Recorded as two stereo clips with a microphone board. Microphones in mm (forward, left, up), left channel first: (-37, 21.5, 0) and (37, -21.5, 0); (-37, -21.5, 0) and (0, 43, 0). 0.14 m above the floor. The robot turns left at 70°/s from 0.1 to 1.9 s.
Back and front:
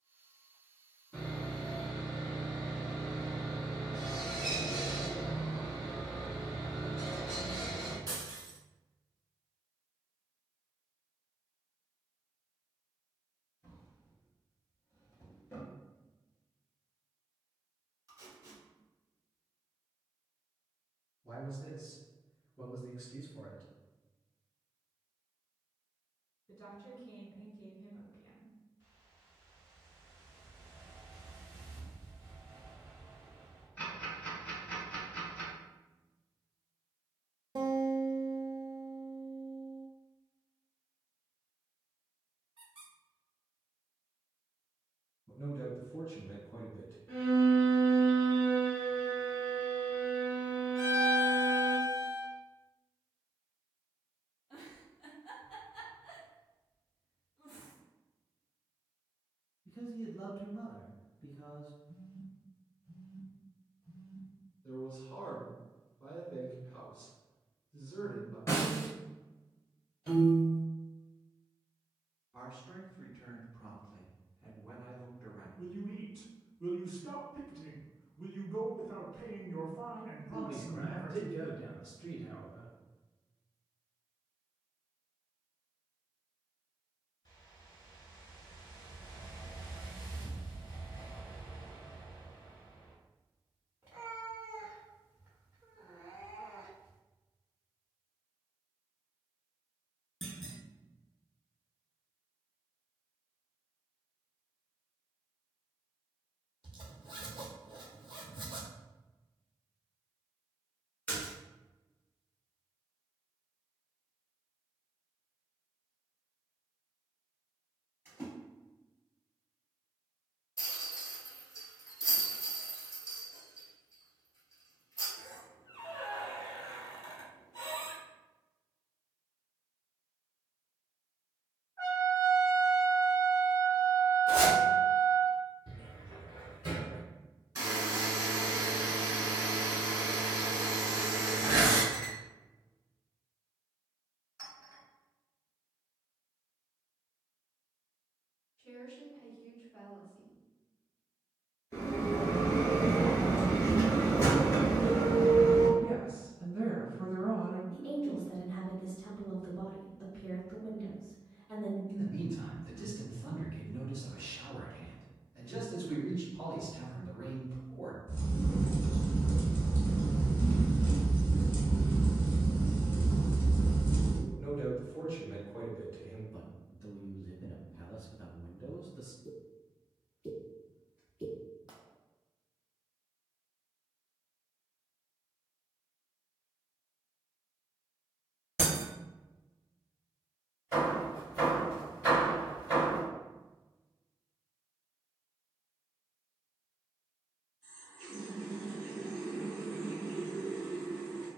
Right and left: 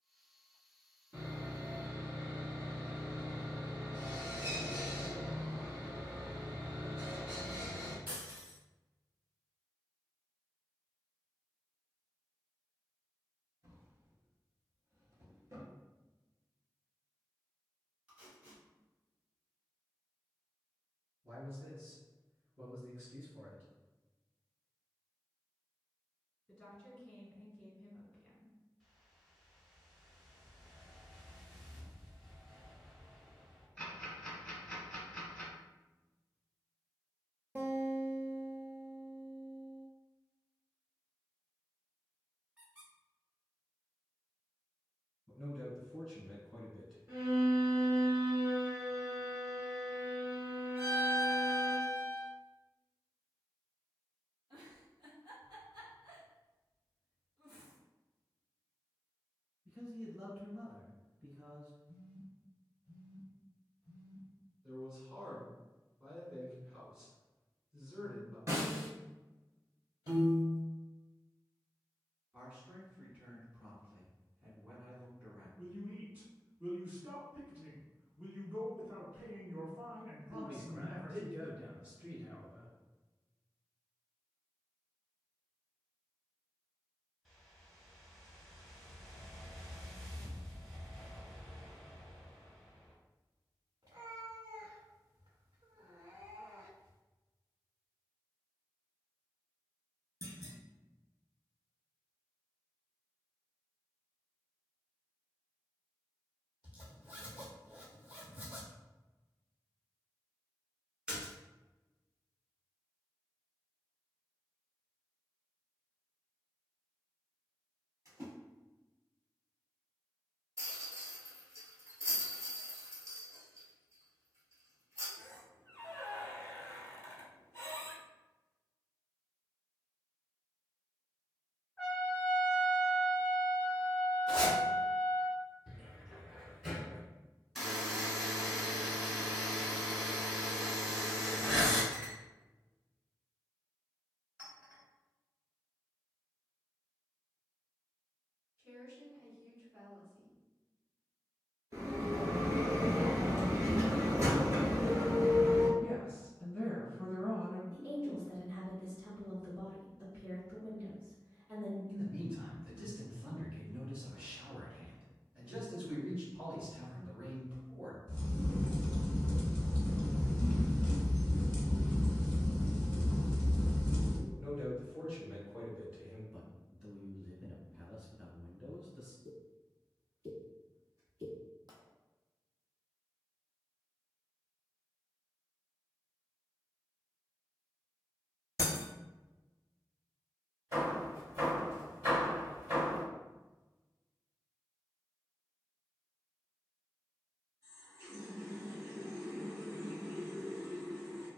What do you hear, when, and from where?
1.1 s sawing: 105° left, 1.3 m; by 8.0 s 50° left, 1.3 m
8.1 s breaking glass: 15° left, 1.8 m
13.6 s a drawer: 95° left, 1.1 m
18.1 s tape being pulled: straight ahead, 1.5 m
21.2 s a man speaking: 95° left, 1.7 m
26.5 s a woman speaking: 170° left, 1.4 m
28.8 s a whoosh: 30° right, 1.0 m
33.8 s ticking: 175° right, 1.0 m
37.5 s a guitar: 5° right, 0.6 m
42.6 s a squeak: 15° right, 0.9 m
45.3 s a man speaking: 150° left, 1.5 m
47.1 s a violin: 90° left, 1.2 m
50.8 s a violin: 10° left, 1.8 m
54.5 s a giggle: 60° left, 1.3 m
59.6 s a man speaking: 125° left, 1.3 m
61.9 s a phone buzzing: 20° left, 1.3 m
64.6 s a man speaking: 125° left, 1.3 m
68.5 s a snare drum: 100° left, 1.0 m
70.1 s a piano: 70° left, 1.6 m
72.3 s a man speaking: 35° left, 1.2 m
75.6 s a woman speaking: 55° left, 1.1 m
80.3 s a man speaking: 115° left, 1.2 m
87.2 s a whoosh: 150° left, 0.9 m
93.8 s a cat meowing: 35° left, 1.4 m
100.2 s a clunk: 65° left, 0.7 m
106.6 s a zipper: 10° right, 0.9 m
111.1 s a splash: 110° left, 1.5 m
118.0 s a splash: 35° left, 1.8 m
120.6 s a rattle: 105° left, 0.9 m
125.2 s a squeak: 175° right, 0.7 m
131.8 s a trumpet: 175° left, 1.2 m
134.3 s a zipper: 55° right, 0.8 m
135.7 s a cupboard door: 25° right, 1.0 m
137.6 s a buzzer: 25° right, 1.3 m
141.9 s a clink: 85° left, 0.8 m
144.4 s a clink: 5° right, 1.3 m
148.6 s a woman speaking: 90° left, 1.3 m
151.7 s a bell: 100° left, 0.7 m
155.8 s a woman speaking: 70° right, 1.7 m
157.7 s a woman speaking: 75° left, 1.3 m
161.9 s a man speaking: straight ahead, 1.6 m
168.1 s a crack: straight behind, 0.8 m
174.3 s a man speaking: straight ahead, 1.3 m
176.3 s a man speaking: 135° left, 1.3 m
179.2 s a pop: 40° left, 1.4 m
181.7 s a pop: 50° left, 0.8 m
188.6 s breaking glass: 85° right, 0.7 m
190.7 s hammering: 35° left, 1.8 m
197.6 s a running tap: 55° left, 1.3 m